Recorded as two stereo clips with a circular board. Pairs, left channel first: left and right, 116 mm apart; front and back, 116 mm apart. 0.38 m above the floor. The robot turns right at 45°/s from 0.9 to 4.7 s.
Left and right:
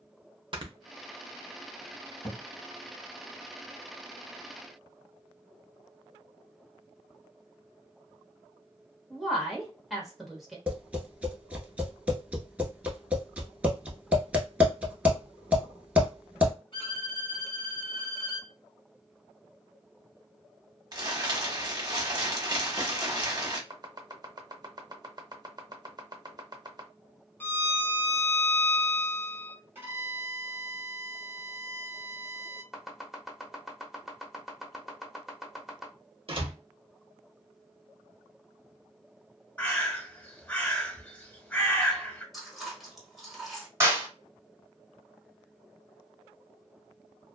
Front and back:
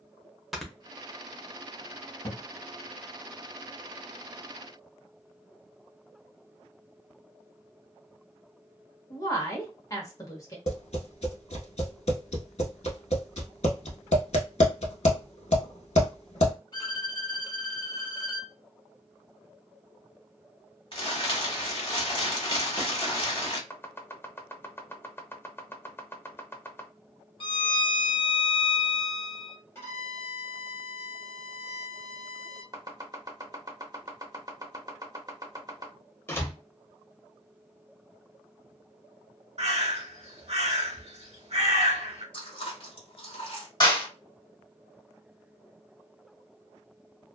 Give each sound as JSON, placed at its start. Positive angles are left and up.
{"t": 0.5, "sound": "snoring", "azimuth_deg": -90, "distance_m": 0.6}
{"t": 2.2, "sound": "a cupboard door", "azimuth_deg": 30, "distance_m": 1.3}
{"t": 9.1, "sound": "a woman speaking", "azimuth_deg": 0, "distance_m": 1.2}
{"t": 10.7, "sound": "tapping", "azimuth_deg": -10, "distance_m": 0.9}
{"t": 16.7, "sound": "a violin", "azimuth_deg": 50, "distance_m": 0.9}
{"t": 20.9, "sound": "crumpling", "azimuth_deg": -40, "distance_m": 1.0}
{"t": 23.7, "sound": "chopping", "azimuth_deg": -60, "distance_m": 0.6}
{"t": 27.4, "sound": "a violin", "azimuth_deg": 25, "distance_m": 0.5}
{"t": 29.8, "sound": "a violin", "azimuth_deg": -40, "distance_m": 1.6}
{"t": 32.7, "sound": "chopping", "azimuth_deg": 180, "distance_m": 0.8}
{"t": 36.3, "sound": "a door slam", "azimuth_deg": -65, "distance_m": 0.8}
{"t": 39.6, "sound": "a bird", "azimuth_deg": 165, "distance_m": 0.8}
{"t": 42.3, "sound": "chewing", "azimuth_deg": 0, "distance_m": 1.3}
{"t": 43.8, "sound": "a clap", "azimuth_deg": -35, "distance_m": 1.6}